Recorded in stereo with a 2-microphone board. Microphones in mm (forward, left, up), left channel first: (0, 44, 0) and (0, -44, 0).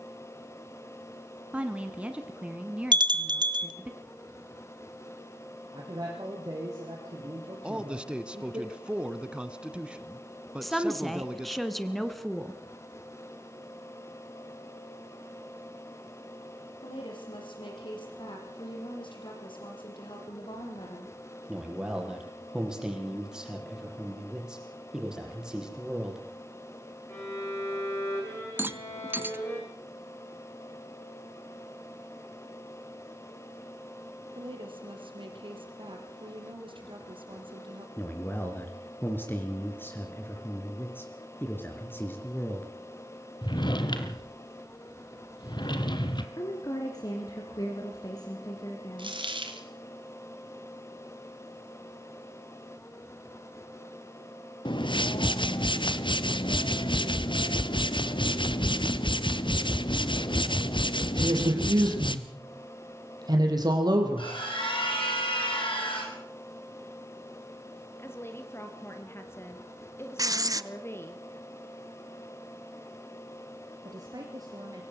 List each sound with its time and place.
1.5 s a woman speaking: 10° right (ahead or behind), 1.3 m
2.9 s a bell: 55° right (ahead or behind), 1.2 m
5.7 s a man speaking: 45° right (ahead or behind), 5.5 m
7.6 s a man speaking: 10° right (ahead or behind), 1.2 m
10.6 s a woman speaking: centre (ahead or behind), 1.6 m
16.8 s a woman speaking: 70° left (ahead or behind), 7 m
21.5 s a man speaking: 5° right (ahead or behind), 5.5 m
27.1 s a violin: 30° left (ahead or behind), 9 m
28.6 s a rattle: 20° right (ahead or behind), 0.6 m
34.4 s a woman speaking: 70° right (ahead or behind), 4.5 m
38.0 s a man speaking: 25° left (ahead or behind), 3 m
43.4 s a drawer: 60° left (ahead or behind), 1.8 m
46.4 s a woman speaking: 50° left (ahead or behind), 2.5 m
49.0 s a dropped coin: 70° right (ahead or behind), 2.5 m
54.6 s a whoosh: 70° left (ahead or behind), 0.9 m
61.2 s a woman speaking: 50° right (ahead or behind), 6 m
64.2 s a scream: 75° left (ahead or behind), 6 m
68.0 s a woman speaking: 30° left (ahead or behind), 2.5 m
70.2 s writing: 40° right (ahead or behind), 0.6 m
73.8 s a woman speaking: 45° right (ahead or behind), 3 m